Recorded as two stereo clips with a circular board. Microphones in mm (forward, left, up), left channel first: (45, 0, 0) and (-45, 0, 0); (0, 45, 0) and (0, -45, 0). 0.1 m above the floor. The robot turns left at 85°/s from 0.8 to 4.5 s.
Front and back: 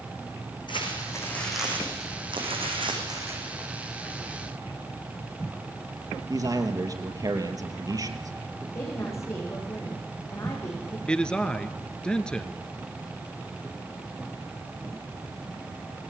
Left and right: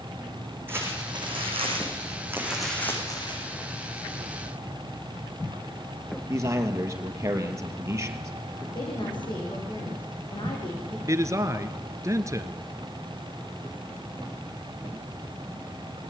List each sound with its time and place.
0.7 s crumpling: 25° right, 6.5 m; by 3.5 s 110° left, 6.5 m
6.3 s a man speaking: 140° right, 2.5 m
8.8 s a woman speaking: 60° left, 7 m
11.1 s a man speaking: 70° right, 1.3 m